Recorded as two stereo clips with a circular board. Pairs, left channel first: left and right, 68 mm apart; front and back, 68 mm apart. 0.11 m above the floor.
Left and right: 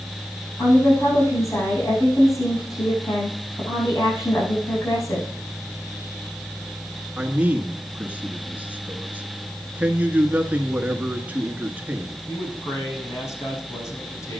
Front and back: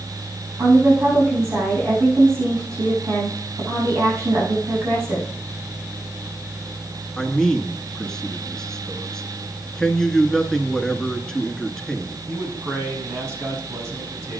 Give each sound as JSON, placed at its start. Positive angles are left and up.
{"t": 0.6, "sound": "a woman speaking", "azimuth_deg": 125, "distance_m": 8.0}
{"t": 7.2, "sound": "a man speaking", "azimuth_deg": -70, "distance_m": 1.1}
{"t": 12.3, "sound": "a man speaking", "azimuth_deg": 130, "distance_m": 5.5}